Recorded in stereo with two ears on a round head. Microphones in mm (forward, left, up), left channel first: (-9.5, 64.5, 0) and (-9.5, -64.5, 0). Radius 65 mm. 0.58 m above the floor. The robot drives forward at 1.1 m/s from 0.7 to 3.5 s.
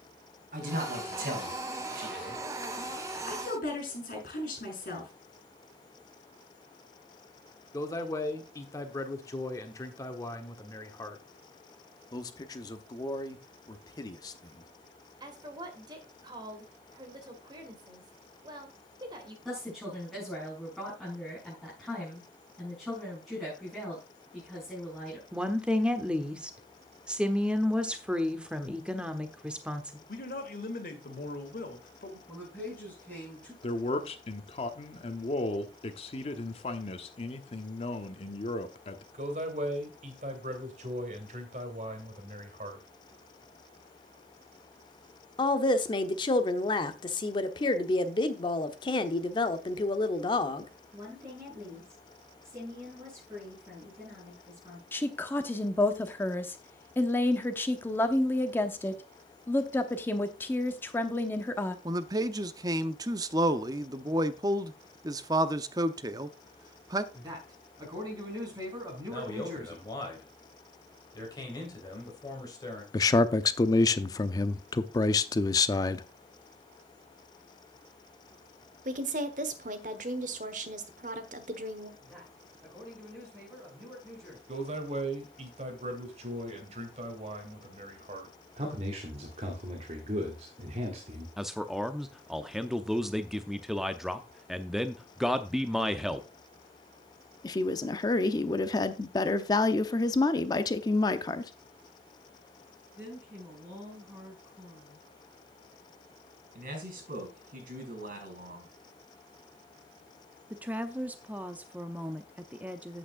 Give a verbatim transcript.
I do not like to tell you, Jane. I feel better since I punished myself. Go thy way, eat thy bread with joy, and drink thy wine with a merry heart. Those pictures of glory were piteous things. As for what Dick called her little queernesses, well, we got you. Thus the children of Israel were brought under at that time, and the children of Judah prevailed, because they relied. One thing at least, Simeon was free from economic responsibility. We do not eliminate the moral will, but when the pages came to... Their works in cotton and wool exceeded in fineness anything known in Europe at the... Go thy way, eat thy bread with joy, and drink thy wine with a merry heart. All this made the children laugh to see what appeared to be a big ball of candy develop into a little dog. One thing at least, Simeon was free from economic responsibility. She caught it in both of hers, and laying her cheek lovingly against it, looked up at him with tears trembling in her eyes. When the pages came too slowly, the boy pulled his father's coattail. That, according to a newspaper of Newark, New Jersey. Them wide. There came into them the former stern. A sharp exclamation from him took Bryce to his side. We can say at this point that dream distortion is the product of the dreamer. That, according to a newspaper of Newark, New Jersey. Go thy way, eat thy bread with joy, and drink thy wine with a merry heart. Combinations of complementary goods enhance the... As for arms, I'll handle those they give me till I drop, and then God be my help. If he was in a hurry, he would have had better value for his money by taking my cart. Then came a long, hard climb. And as he spoke, he drew the lad along. The travelers paused for a moment at the edge of the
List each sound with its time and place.
0.5 s a man speaking: 60° right (ahead or behind), 4 m; by 2.4 s 75° right (ahead or behind), 3.5 m
3.3 s a woman speaking: 70° left (ahead or behind), 5.5 m; by 5.1 s 65° left (ahead or behind), 5.5 m
7.7 s a man speaking: 20° left (ahead or behind), 1.3 m
12.1 s a man speaking: 25° left (ahead or behind), 0.9 m
15.2 s a woman speaking: 30° right (ahead or behind), 2.5 m
19.4 s a woman speaking: centre (ahead or behind), 5 m
25.3 s a woman speaking: 5° right (ahead or behind), 1.2 m
30.1 s a man speaking: 65° left (ahead or behind), 2.5 m
32.3 s a man speaking: 5° left (ahead or behind), 6 m
33.6 s a man speaking: 40° left (ahead or behind), 1.2 m
39.1 s a man speaking: 50° right (ahead or behind), 2.5 m
45.4 s a woman speaking: 35° left (ahead or behind), 1.0 m
50.9 s a woman speaking: 20° right (ahead or behind), 6.5 m
54.9 s a woman speaking: 15° left (ahead or behind), 1.0 m
61.9 s a man speaking: 25° right (ahead or behind), 0.6 m
67.1 s a man speaking: 30° right (ahead or behind), 4.5 m
69.1 s a man speaking: 25° left (ahead or behind), 3.5 m
72.9 s a man speaking: 25° left (ahead or behind), 0.6 m
78.8 s a woman speaking: 55° right (ahead or behind), 1.3 m
82.0 s a man speaking: 20° right (ahead or behind), 6.5 m
84.5 s a man speaking: 50° right (ahead or behind), 2.5 m
88.6 s a man speaking: 45° right (ahead or behind), 1.9 m
91.4 s a man speaking: 5° right (ahead or behind), 0.6 m
97.4 s a woman speaking: 25° left (ahead or behind), 0.7 m
103.0 s a woman speaking: 10° right (ahead or behind), 7.5 m
106.5 s a man speaking: 65° right (ahead or behind), 5.5 m
110.5 s a woman speaking: 10° right (ahead or behind), 0.6 m